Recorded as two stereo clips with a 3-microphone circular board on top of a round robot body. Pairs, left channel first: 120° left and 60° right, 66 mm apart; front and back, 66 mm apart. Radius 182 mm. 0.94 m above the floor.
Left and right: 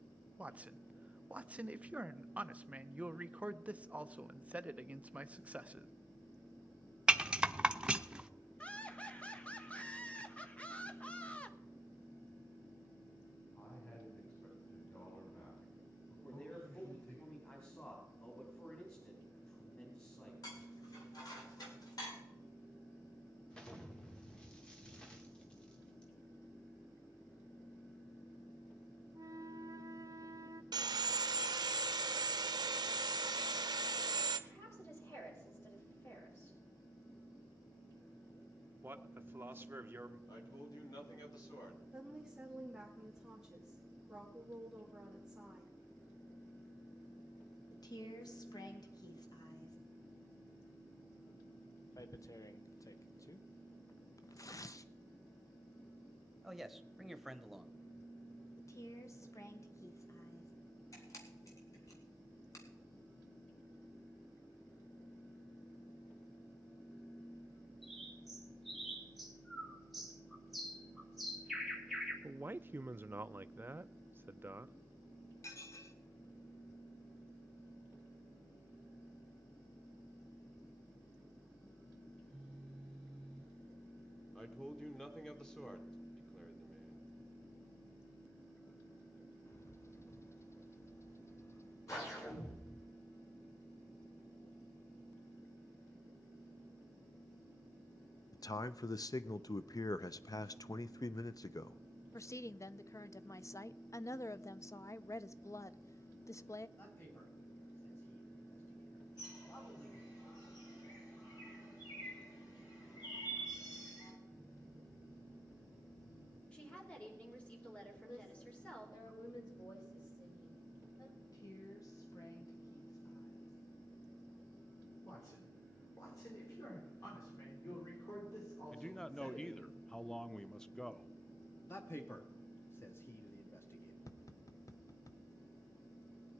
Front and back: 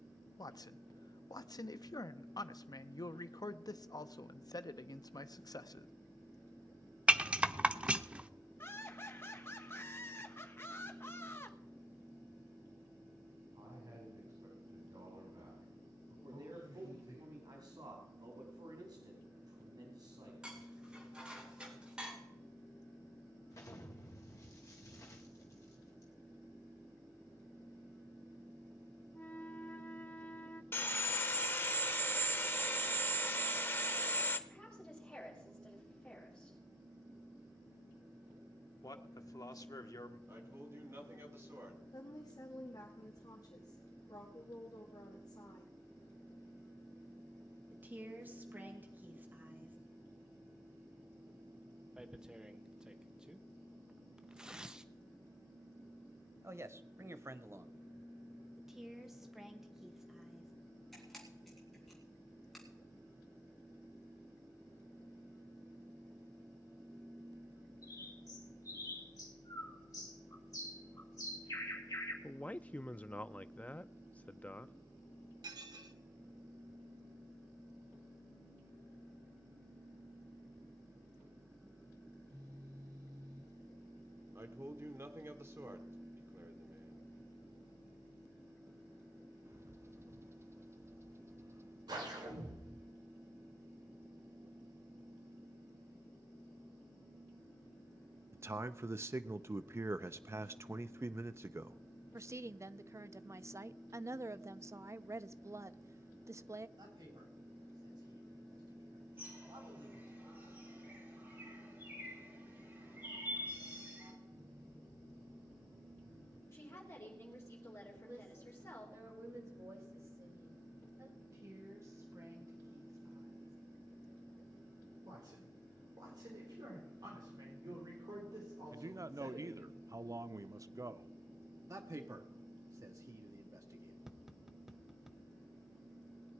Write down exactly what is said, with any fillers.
Watson. Watson, if you are an honest man, you will record this also and set it against my successes. What, a philosopher of your... I told you nothing of the sort. Suddenly settling back on its haunches, Graupel rolled over on its side. Tears sprang to Keith's eyes. Paper tearing, take two. Oh yes, bring your friend along. Tears sprang to Keith's eyes. But white humans are not like that, said Dot. I told you nothing of the sort, declared the man. The time for the signal to appear has passed twenty-three minutes ago. Proceeding then the current of my sight, another of them saw I red as blood. Display that paper, says he. Probably. She had that evening received a letter from Dennis herself. There are women's voices singing. Tears sprang to Keith's eyes. Watson, Watson, if you are an honest man, you will record this also. I do not know either how long we must go. That paper, says he to the investigator.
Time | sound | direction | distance
0.4 | a man speaking | 10° left | 0.7 m
7.1 | a rattle | 125° right | 0.8 m
8.6 | laughter | 50° left | 1.4 m
13.6 | a man speaking | 170° left | 5.5 m
16.2 | a man speaking | straight behind | 2.5 m
20.4 | dishes clattering | 100° left | 3 m
23.5 | an explosion | 45° left | 1.7 m
29.1 | a flute | 60° right | 1.0 m
30.7 | sawing | 60° right | 0.6 m
34.5 | a woman speaking | 75° left | 7 m
38.8 | a man speaking | 5° right | 1.2 m
40.3 | a man speaking | 130° left | 3 m
41.9 | a woman speaking | 25° left | 1.9 m
47.7 | a woman speaking | 115° left | 2 m
52.0 | tearing paper | 100° left | 0.9 m
56.4 | a man speaking | 145° right | 1.1 m
58.6 | a woman speaking | 95° left | 1.2 m
60.9 | a camera shutter | 85° left | 2.5 m
67.8 | a bird | 30° left | 2.5 m
72.2 | a man speaking | 45° right | 0.5 m
75.4 | dishes clattering | 165° left | 0.8 m
82.1 | a phone buzzing | 170° right | 2.0 m
84.3 | a man speaking | 160° right | 1.0 m
89.5 | a bird | 150° left | 0.8 m
91.9 | a whoosh | 170° left | 2 m
98.3 | a man speaking | 135° left | 0.6 m
102.1 | a woman speaking | 145° left | 0.6 m
106.8 | a man speaking | 165° left | 6 m
109.2 | a bird | 120° left | 9.5 m
114.3 | footsteps | 165° left | 4 m
116.5 | a woman speaking | 50° left | 3.5 m
117.9 | a woman speaking | 130° left | 5 m
121.2 | a woman speaking | 140° left | 1.7 m
125.0 | a man speaking | 155° left | 4 m
128.7 | a man speaking | 160° right | 0.7 m
131.7 | a man speaking | 165° left | 1.1 m
134.1 | tapping | 95° left | 0.8 m